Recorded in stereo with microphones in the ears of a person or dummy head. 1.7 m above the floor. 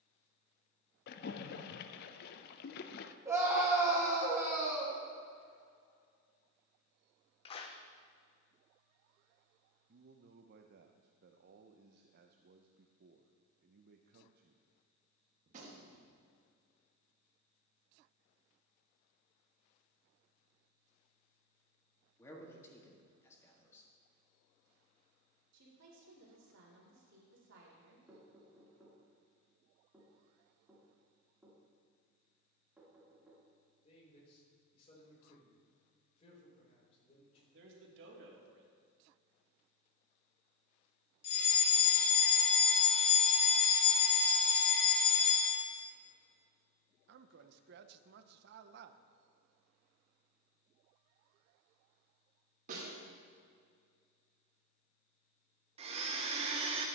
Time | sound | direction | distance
1.1 | a splash | 60° left (ahead or behind) | 0.5 m
3.2 | a scream | 10° right (ahead or behind) | 2 m
7.5 | a clap | 30° left (ahead or behind) | 0.6 m
9.9 | a man speaking | 50° right (ahead or behind) | 0.6 m
15.5 | a gunshot | 40° right (ahead or behind) | 1.7 m
22.2 | a man speaking | 15° left (ahead or behind) | 1.6 m
25.5 | a woman speaking | 80° right | 2.5 m
28.1 | knocking | 5° right (ahead or behind) | 3 m
33.8 | a man speaking | 35° left (ahead or behind) | 3 m
37.5 | a man speaking | 65° right (ahead or behind) | 2 m
41.2 | a fire alarm | 40° left (ahead or behind) | 3.5 m
47.1 | a man speaking | 55° right (ahead or behind) | 0.6 m
52.7 | a snare drum | 45° right (ahead or behind) | 3 m
55.8 | a blender | 35° right (ahead or behind) | 0.8 m